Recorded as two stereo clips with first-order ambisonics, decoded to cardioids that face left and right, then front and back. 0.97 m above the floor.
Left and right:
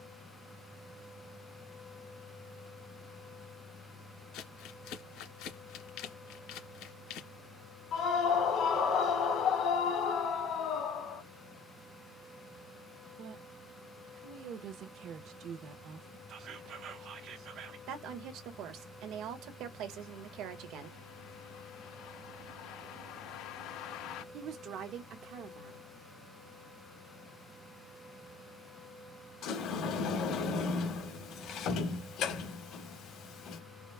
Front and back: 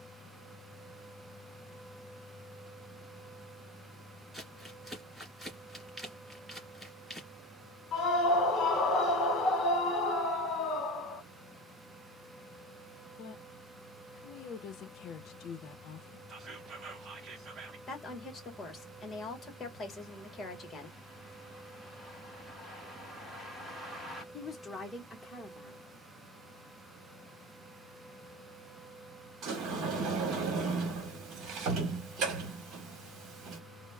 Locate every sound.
4.3 s crumpling: 95° left, 1.9 m
7.9 s a scream: 50° left, 1.2 m
13.2 s a woman speaking: 40° right, 0.7 m
16.3 s whispering: 130° right, 0.9 m
17.9 s a woman speaking: 65° right, 1.1 m
19.9 s a bird: 110° left, 2.5 m
24.3 s a woman speaking: 75° right, 1.0 m
29.4 s a sliding door: 130° left, 1.3 m